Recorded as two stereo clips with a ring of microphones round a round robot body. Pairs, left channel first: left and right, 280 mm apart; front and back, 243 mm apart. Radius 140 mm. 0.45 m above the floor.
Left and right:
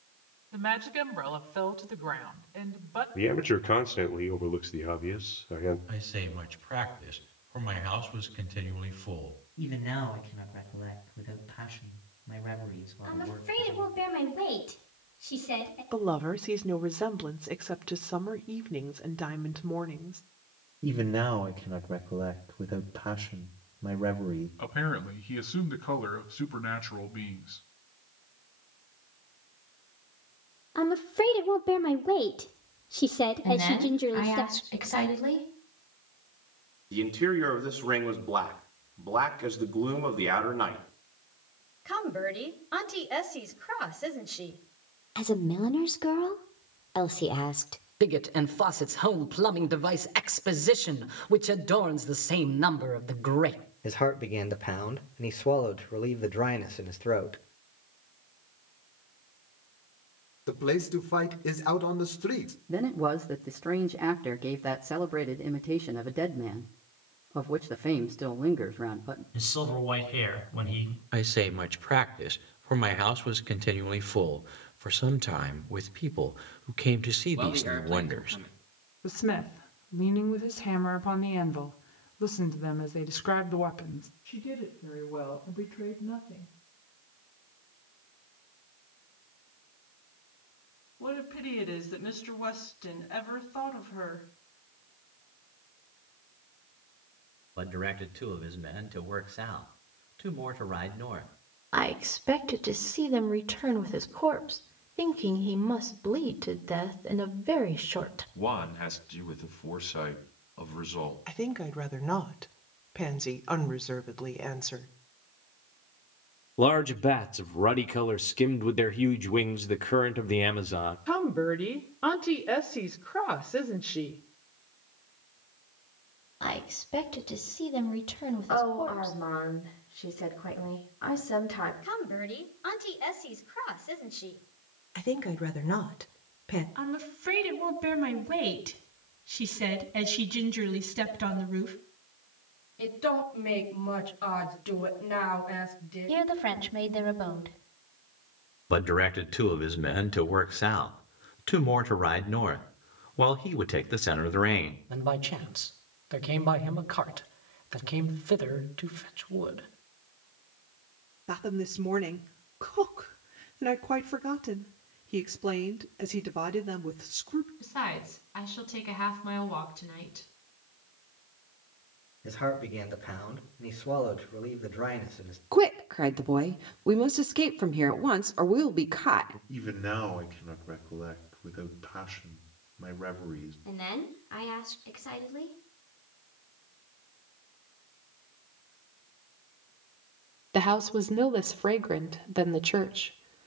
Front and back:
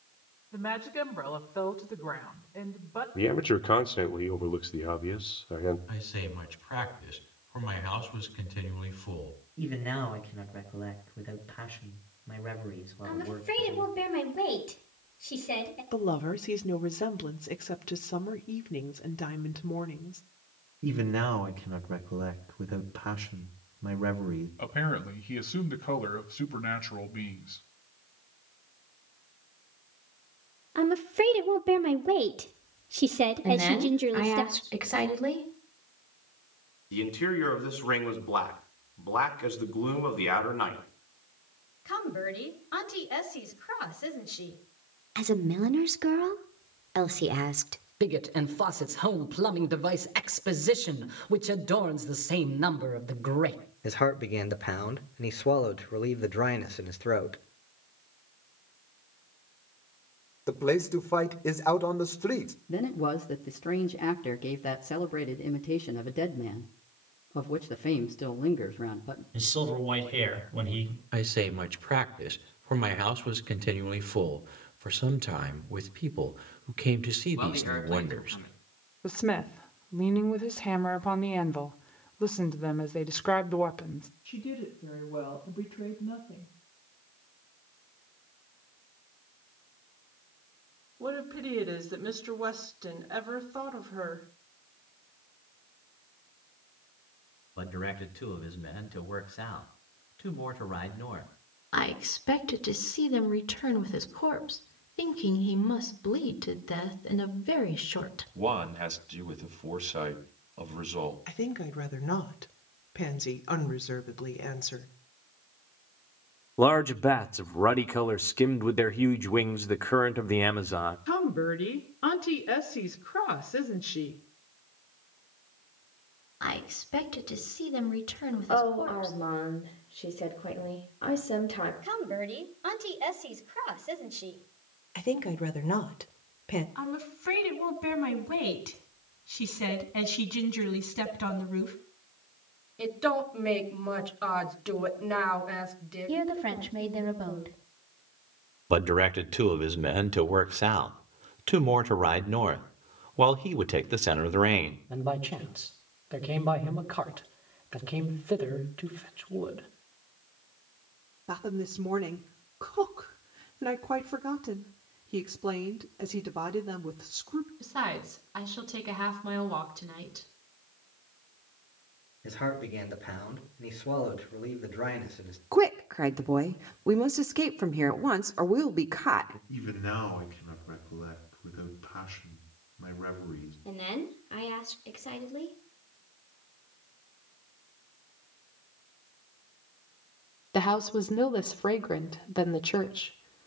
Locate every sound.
0.5 s a woman speaking: 80° right, 3 m
3.1 s a man speaking: 50° left, 1.2 m
5.9 s a man speaking: 25° right, 4 m
9.6 s a man speaking: 85° left, 9.5 m
13.0 s a woman speaking: 55° left, 8.5 m
15.9 s a woman speaking: 10° right, 0.9 m
20.8 s a man speaking: 165° right, 1.4 m
24.6 s a man speaking: 55° left, 2 m
30.8 s a woman speaking: 150° left, 0.8 m
33.4 s a woman speaking: 95° left, 8.5 m
36.9 s a man speaking: 15° right, 3.5 m
41.9 s a woman speaking: straight ahead, 2.5 m
45.1 s a woman speaking: 155° left, 1.0 m
48.0 s a man speaking: 135° right, 1.4 m
53.8 s a man speaking: 35° left, 1.1 m
60.5 s a man speaking: 75° left, 1.5 m
62.7 s a man speaking: 20° right, 1.1 m
69.3 s a man speaking: 120° left, 4.5 m
71.1 s a man speaking: 135° right, 1.1 m
77.4 s a man speaking: 20° right, 4 m
79.0 s a woman speaking: 85° left, 1.1 m
84.2 s a woman speaking: 70° left, 4 m
91.0 s a woman speaking: 105° left, 5 m
97.6 s a man speaking: 40° right, 2 m
101.7 s a woman speaking: 10° right, 1.7 m
108.3 s a man speaking: 120° left, 2.5 m
111.3 s a woman speaking: 5° left, 1.4 m
116.6 s a man speaking: 70° left, 0.8 m
121.1 s a woman speaking: 5° left, 1.2 m
126.4 s a woman speaking: 20° left, 3 m
128.5 s a woman speaking: 65° left, 5.5 m
131.8 s a woman speaking: 120° left, 3 m
134.9 s a woman speaking: 50° left, 1.5 m
136.8 s a woman speaking: 35° right, 4 m
142.8 s a woman speaking: 90° left, 6 m
146.1 s a woman speaking: 110° right, 3.5 m
148.7 s a man speaking: 125° left, 1.1 m
154.9 s a man speaking: 95° right, 2.5 m
161.3 s a woman speaking: 125° right, 0.8 m
167.6 s a woman speaking: 105° left, 5 m
172.2 s a man speaking: 45° left, 6.5 m
175.5 s a woman speaking: 125° right, 0.8 m
179.5 s a man speaking: straight ahead, 5 m
183.7 s a woman speaking: 65° left, 5.5 m
190.5 s a woman speaking: 45° right, 1.1 m